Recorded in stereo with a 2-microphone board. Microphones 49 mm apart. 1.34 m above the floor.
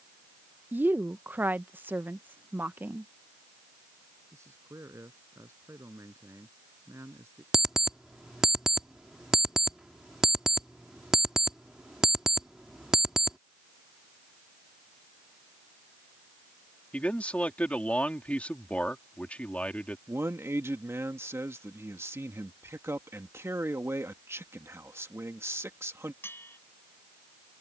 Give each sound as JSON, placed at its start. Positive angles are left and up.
{"t": 0.7, "sound": "a woman speaking", "side_deg": -40}
{"t": 4.3, "sound": "a man speaking", "side_deg": -75}
{"t": 7.5, "sound": "an alarm clock", "side_deg": -10}
{"t": 16.9, "sound": "a man speaking", "side_deg": 25}
{"t": 20.1, "sound": "a man speaking", "side_deg": -65}
{"t": 26.2, "sound": "a bell", "side_deg": 55}